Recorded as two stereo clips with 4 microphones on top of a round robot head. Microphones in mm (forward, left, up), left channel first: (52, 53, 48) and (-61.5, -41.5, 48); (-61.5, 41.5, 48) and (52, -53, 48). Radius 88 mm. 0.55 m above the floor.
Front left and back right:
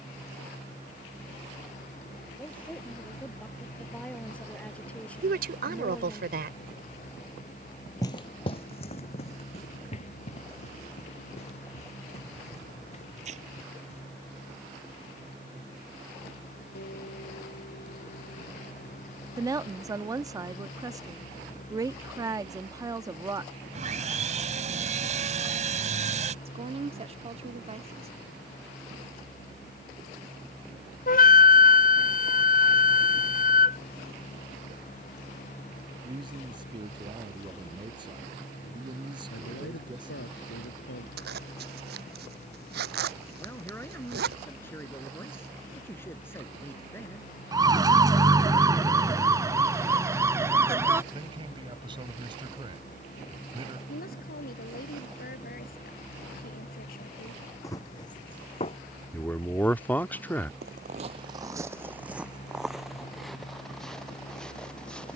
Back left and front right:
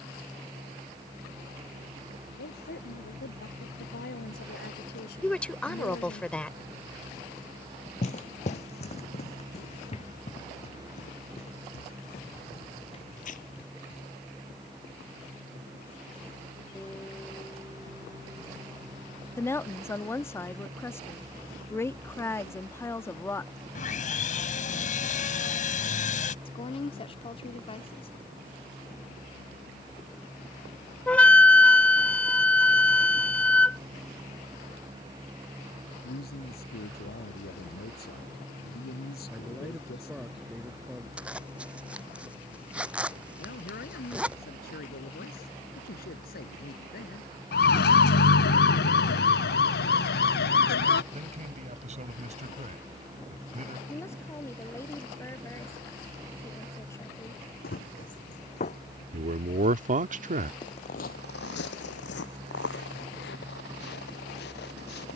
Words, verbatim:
You are too honorable for that. The mountains on one side were crested, great crags and piles of rock. Scorning such paltry devices. Losing the spirituality of the Mozart, Viennese are delighted to thought that they were called. Well, here I am, cemetery delivery. I can see the same thing there. They came the episode of Mister Craig. Later. You must call me the Lady of Barbaras, she answered sharply. There were more foxtrot.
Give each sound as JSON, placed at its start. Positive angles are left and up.
{"t": 2.4, "sound": "a woman speaking", "azimuth_deg": 120}
{"t": 3.8, "sound": "a woman speaking", "azimuth_deg": 120}
{"t": 5.2, "sound": "a woman speaking", "azimuth_deg": -135}
{"t": 8.0, "sound": "footsteps", "azimuth_deg": 100}
{"t": 13.2, "sound": "tearing paper", "azimuth_deg": 175}
{"t": 16.8, "sound": "a guitar", "azimuth_deg": 65}
{"t": 19.4, "sound": "a woman speaking", "azimuth_deg": -170}
{"t": 23.8, "sound": "sawing", "azimuth_deg": 180}
{"t": 26.4, "sound": "a woman speaking", "azimuth_deg": -175}
{"t": 31.1, "sound": "a flute", "azimuth_deg": 60}
{"t": 36.0, "sound": "a man speaking", "azimuth_deg": 160}
{"t": 39.3, "sound": "a man speaking", "azimuth_deg": 45}
{"t": 41.2, "sound": "a zipper", "azimuth_deg": -120}
{"t": 43.4, "sound": "a man speaking", "azimuth_deg": 115}
{"t": 47.5, "sound": "a siren", "azimuth_deg": 155}
{"t": 51.1, "sound": "a man speaking", "azimuth_deg": -80}
{"t": 53.9, "sound": "a woman speaking", "azimuth_deg": 65}
{"t": 57.6, "sound": "running footsteps", "azimuth_deg": 110}
{"t": 59.1, "sound": "a man speaking", "azimuth_deg": -35}
{"t": 60.6, "sound": "footsteps", "azimuth_deg": -160}